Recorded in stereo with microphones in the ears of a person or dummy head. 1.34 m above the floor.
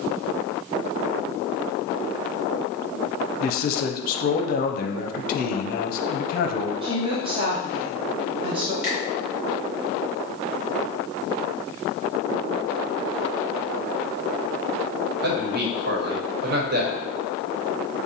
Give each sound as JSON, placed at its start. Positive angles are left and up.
{"t": 3.4, "sound": "a man speaking", "side_deg": 50, "distance_m": 0.6}
{"t": 6.8, "sound": "a woman speaking", "side_deg": -30, "distance_m": 0.6}
{"t": 8.8, "sound": "a finger snap", "side_deg": -5, "distance_m": 1.8}
{"t": 15.2, "sound": "a man speaking", "side_deg": -55, "distance_m": 1.2}